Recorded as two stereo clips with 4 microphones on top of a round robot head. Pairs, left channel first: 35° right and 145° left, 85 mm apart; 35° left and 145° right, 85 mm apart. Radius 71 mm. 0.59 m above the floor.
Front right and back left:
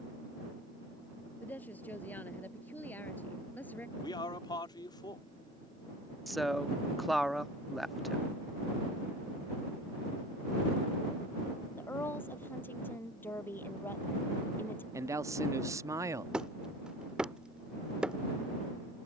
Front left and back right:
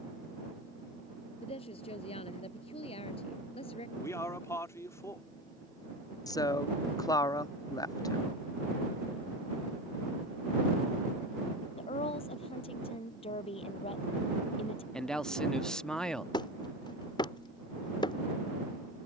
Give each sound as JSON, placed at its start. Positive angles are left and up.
{"t": 1.4, "sound": "a woman speaking", "azimuth_deg": 35}
{"t": 4.0, "sound": "a man speaking", "azimuth_deg": -15}
{"t": 6.3, "sound": "a woman speaking", "azimuth_deg": 55}
{"t": 11.8, "sound": "a woman speaking", "azimuth_deg": 30}
{"t": 14.9, "sound": "a woman speaking", "azimuth_deg": 115}
{"t": 16.3, "sound": "hammering", "azimuth_deg": 65}